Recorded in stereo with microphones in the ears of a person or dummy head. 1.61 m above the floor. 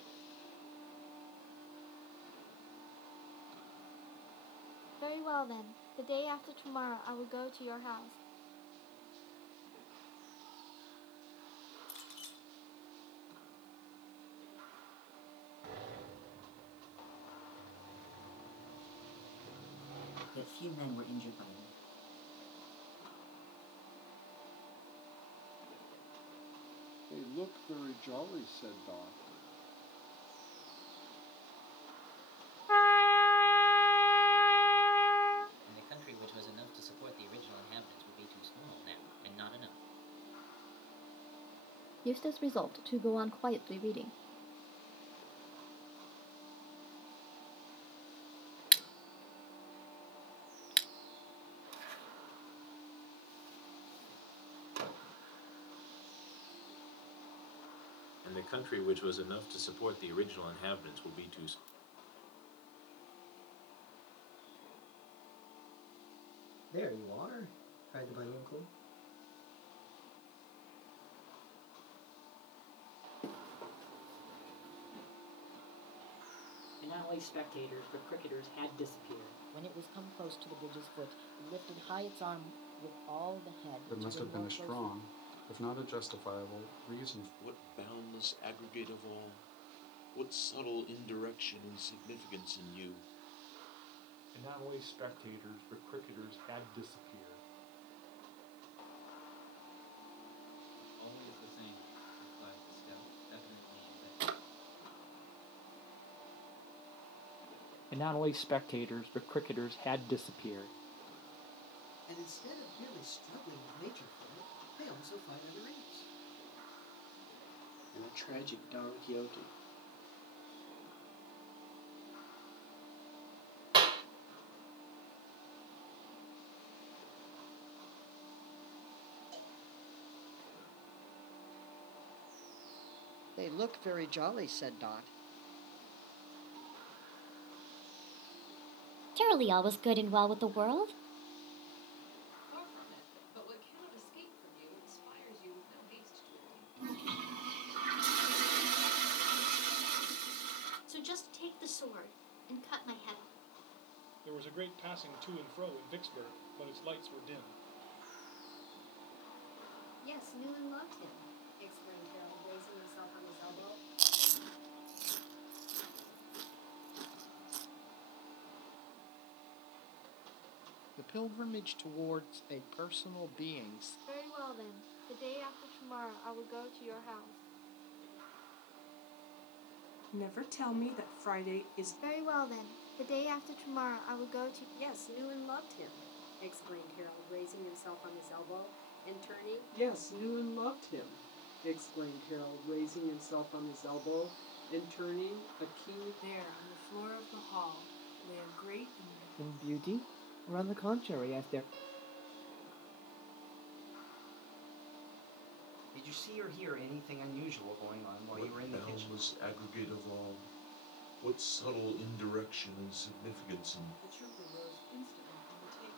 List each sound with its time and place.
5.0 s a woman speaking: 25° left (ahead or behind), 0.8 m
11.9 s a clink: 65° left (ahead or behind), 6.5 m
15.6 s a sliding door: 55° right (ahead or behind), 3.5 m
20.3 s a man speaking: 75° left (ahead or behind), 2.5 m
27.1 s a man speaking: 15° left (ahead or behind), 1.0 m
32.7 s a trumpet: 15° left (ahead or behind), 0.6 m
35.7 s a man speaking: 70° right (ahead or behind), 2.5 m
42.0 s a woman speaking: 10° left (ahead or behind), 0.8 m
48.7 s scissors: 5° left (ahead or behind), 0.9 m
51.7 s a zipper: 55° right (ahead or behind), 3.5 m
58.2 s a man speaking: 85° left, 1.8 m
61.7 s a ringtone: 80° left, 6 m
66.7 s a man speaking: 65° left (ahead or behind), 4 m
73.2 s running footsteps: 30° left (ahead or behind), 2 m; by 75.1 s 5° left (ahead or behind), 2.5 m
76.8 s a man speaking: 85° left, 5 m
79.5 s a man speaking: 30° right (ahead or behind), 0.7 m
83.9 s a man speaking: 25° left (ahead or behind), 2.5 m
87.4 s a man speaking: 50° left (ahead or behind), 1.6 m
94.3 s a man speaking: 25° right (ahead or behind), 2.5 m
100.8 s a man speaking: 85° left, 3 m
104.2 s a drawer: 55° right (ahead or behind), 1.3 m
107.9 s a man speaking: 20° left (ahead or behind), 0.6 m
112.1 s a man speaking: 60° left (ahead or behind), 3 m
117.9 s a man speaking: 50° left (ahead or behind), 1.3 m
123.7 s a clap: 30° right (ahead or behind), 4 m
129.3 s a cowbell: 45° right (ahead or behind), 2 m
133.4 s a man speaking: 50° right (ahead or behind), 0.6 m
139.2 s a woman speaking: 30° right (ahead or behind), 0.6 m
142.5 s a woman speaking: 90° left, 5 m
146.8 s a toilet flushing: 50° right (ahead or behind), 2.5 m
150.9 s a woman speaking: 70° left (ahead or behind), 2.5 m
154.2 s a man speaking: 40° right (ahead or behind), 1.4 m
160.0 s a woman speaking: 65° left (ahead or behind), 3.5 m
164.0 s chewing: 65° right (ahead or behind), 0.6 m
171.0 s a woman speaking: 50° left (ahead or behind), 0.7 m
174.1 s a woman speaking: 5° left (ahead or behind), 3 m
180.1 s a woman speaking: 55° left (ahead or behind), 1.8 m
182.0 s a woman speaking: 60° left (ahead or behind), 1.1 m
184.8 s a woman speaking: 55° left (ahead or behind), 1.6 m
189.7 s a woman speaking: 50° left (ahead or behind), 4 m
196.2 s a woman speaking: 50° left (ahead or behind), 2.5 m
199.4 s a man speaking: 10° left (ahead or behind), 0.7 m
201.7 s a piano: 55° right (ahead or behind), 3 m
205.9 s a man speaking: 75° right (ahead or behind), 3 m
208.3 s a man speaking: 70° left (ahead or behind), 6 m
214.0 s a woman speaking: 80° left, 3.5 m